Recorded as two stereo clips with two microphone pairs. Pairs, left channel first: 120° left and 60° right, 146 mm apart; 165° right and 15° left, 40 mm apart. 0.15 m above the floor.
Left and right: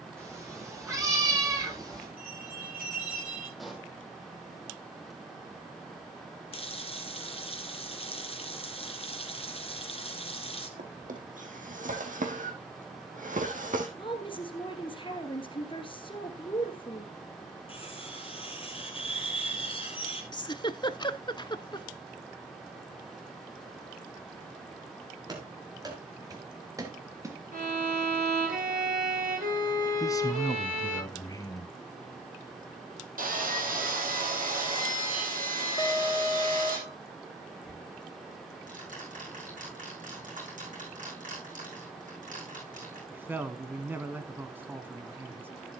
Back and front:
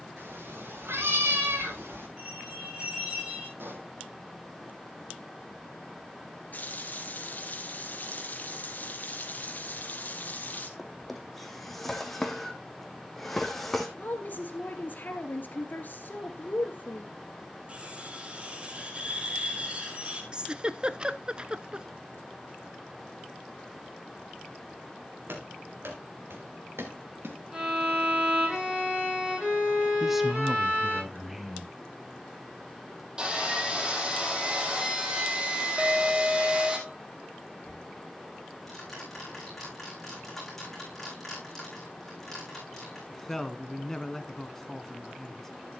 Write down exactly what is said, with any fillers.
Missus Morgan's heroines converse so beautifully. He smiled and put out her hand. We fell, but we never let the boat fall from our hands.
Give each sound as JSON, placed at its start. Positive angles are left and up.
{"t": 0.2, "sound": "a cat meowing", "azimuth_deg": 15, "distance_m": 7.0}
{"t": 2.2, "sound": "a bell", "azimuth_deg": -50, "distance_m": 9.5}
{"t": 3.6, "sound": "a pop", "azimuth_deg": 30, "distance_m": 1.9}
{"t": 6.5, "sound": "a running tap", "azimuth_deg": 160, "distance_m": 1.7}
{"t": 10.8, "sound": "a drawer", "azimuth_deg": -80, "distance_m": 2.0}
{"t": 14.0, "sound": "a woman speaking", "azimuth_deg": 170, "distance_m": 2.0}
{"t": 17.7, "sound": "cutlery clinking", "azimuth_deg": 70, "distance_m": 2.0}
{"t": 20.3, "sound": "a giggle", "azimuth_deg": 70, "distance_m": 0.5}
{"t": 25.3, "sound": "running footsteps", "azimuth_deg": 5, "distance_m": 4.5}
{"t": 27.5, "sound": "a violin", "azimuth_deg": -55, "distance_m": 9.0}
{"t": 30.0, "sound": "a man speaking", "azimuth_deg": 90, "distance_m": 1.1}
{"t": 33.2, "sound": "sawing", "azimuth_deg": -55, "distance_m": 5.0}
{"t": 35.8, "sound": "an alarm", "azimuth_deg": 65, "distance_m": 1.3}
{"t": 37.6, "sound": "ticking", "azimuth_deg": -85, "distance_m": 8.0}
{"t": 43.1, "sound": "a man speaking", "azimuth_deg": -105, "distance_m": 1.1}